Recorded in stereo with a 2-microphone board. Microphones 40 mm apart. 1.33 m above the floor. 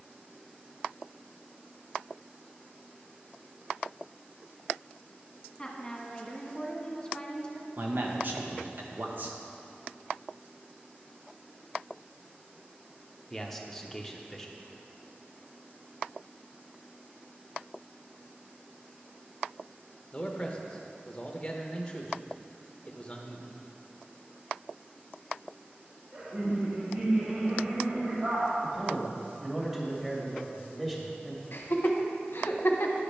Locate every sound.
5.6 s a woman speaking: 25° left (ahead or behind), 1.3 m
7.8 s a man speaking: 55° right (ahead or behind), 1.1 m
13.3 s a man speaking: 10° left (ahead or behind), 0.9 m
20.1 s a man speaking: 25° left (ahead or behind), 0.8 m
26.1 s laughter: 75° right (ahead or behind), 3 m
28.6 s a man speaking: 5° right (ahead or behind), 2 m
31.5 s laughter: 60° left (ahead or behind), 1.1 m